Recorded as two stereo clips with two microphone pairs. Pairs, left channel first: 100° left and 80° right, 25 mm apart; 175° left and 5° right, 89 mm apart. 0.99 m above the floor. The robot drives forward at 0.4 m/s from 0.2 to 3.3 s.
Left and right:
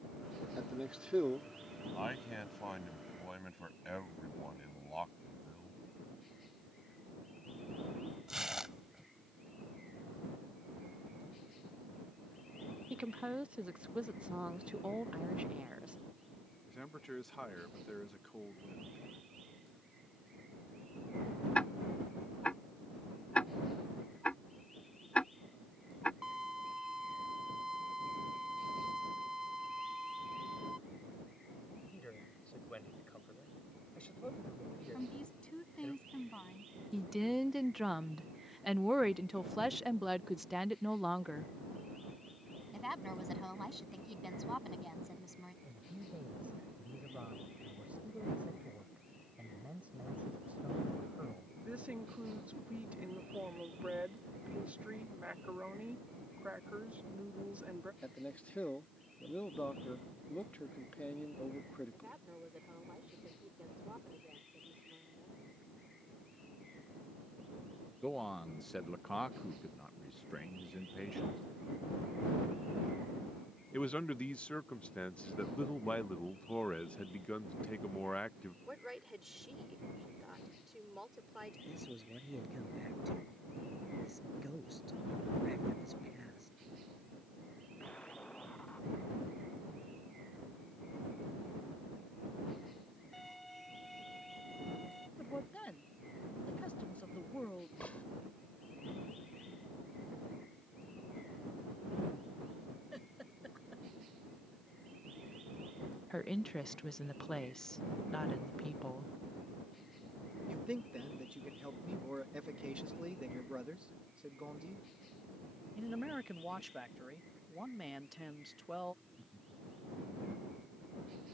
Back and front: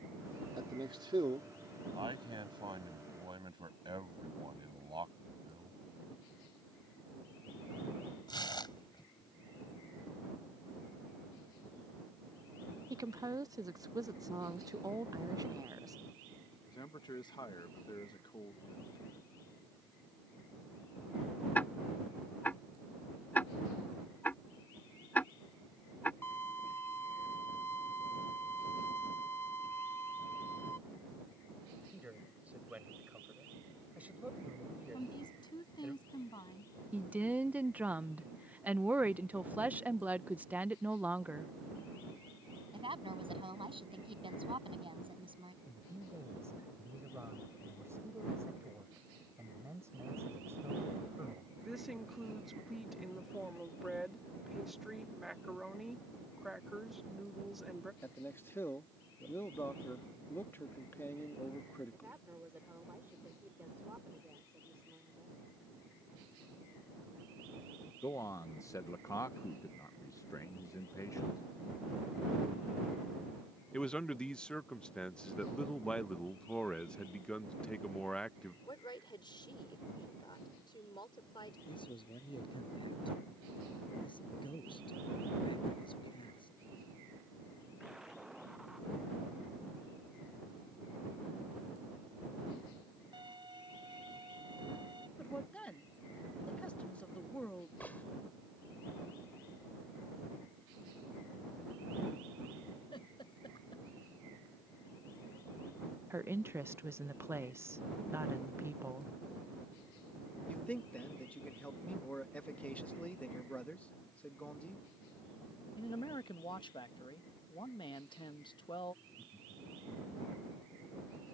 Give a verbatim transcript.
at the next hill. I can't find employment for everyone in Lockville. He composed his exquisite songs to old Irish airs. The temperature is higher, but there is a cold wind. Peter, said Gwendy the Comforter, I should love you a little. From these two things combined, he dinned and drummed, and worried until flesh and blood could stand it no longer. If Abner was at home, I should think he'd been swapping again, said Miss Murray. In a few days, Bede arrived and was speedily set to work, and immense masses of stone were hurled. This includes wheat in the form of bread, pastry, macaroni, crackers, noodles, and bread. At the next hill, the little doctor looked her companion over critically. If Abner was at home, I should think he'd been swapping again, said Miss Miranda. Go on, said Lecoq, who could not restrain his impatience. It was under these circumstances that little by little Torres had begun to take a more active... What right had she, she thought, to multiply... This was what he had come back to. This ghost back in his past. But what then? The customs of the world... Her interest was in the place, not in the people. You think, then, that you can help me more efficaciously than your brothers? Said Gondy. In an American watch factory, one man tends twelve...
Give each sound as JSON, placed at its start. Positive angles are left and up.
{"t": 0.6, "sound": "a man speaking", "azimuth_deg": -35}
{"t": 1.9, "sound": "a man speaking", "azimuth_deg": 15}
{"t": 8.3, "sound": "tearing paper", "azimuth_deg": -155}
{"t": 12.9, "sound": "a woman speaking", "azimuth_deg": -50}
{"t": 16.7, "sound": "a man speaking", "azimuth_deg": 175}
{"t": 21.6, "sound": "ticking", "azimuth_deg": 105}
{"t": 26.2, "sound": "a violin", "azimuth_deg": -140}
{"t": 31.9, "sound": "a man speaking", "azimuth_deg": 65}
{"t": 34.9, "sound": "a woman speaking", "azimuth_deg": 140}
{"t": 36.9, "sound": "a woman speaking", "azimuth_deg": -30}
{"t": 42.7, "sound": "a woman speaking", "azimuth_deg": 5}
{"t": 45.6, "sound": "a man speaking", "azimuth_deg": -65}
{"t": 51.6, "sound": "a woman speaking", "azimuth_deg": -95}
{"t": 58.0, "sound": "a man speaking", "azimuth_deg": 110}
{"t": 61.9, "sound": "a woman speaking", "azimuth_deg": -70}
{"t": 68.0, "sound": "a man speaking", "azimuth_deg": 170}
{"t": 73.7, "sound": "a man speaking", "azimuth_deg": 95}
{"t": 78.7, "sound": "a woman speaking", "azimuth_deg": -160}
{"t": 81.7, "sound": "a man speaking", "azimuth_deg": -170}
{"t": 87.8, "sound": "an explosion", "azimuth_deg": 75}
{"t": 93.1, "sound": "a violin", "azimuth_deg": 15}
{"t": 95.2, "sound": "a woman speaking", "azimuth_deg": 95}
{"t": 97.8, "sound": "a gunshot", "azimuth_deg": 100}
{"t": 102.9, "sound": "a giggle", "azimuth_deg": -165}
{"t": 106.1, "sound": "a woman speaking", "azimuth_deg": 35}
{"t": 110.5, "sound": "a man speaking", "azimuth_deg": -115}
{"t": 115.8, "sound": "a man speaking", "azimuth_deg": -165}
{"t": 119.0, "sound": "laughter", "azimuth_deg": 10}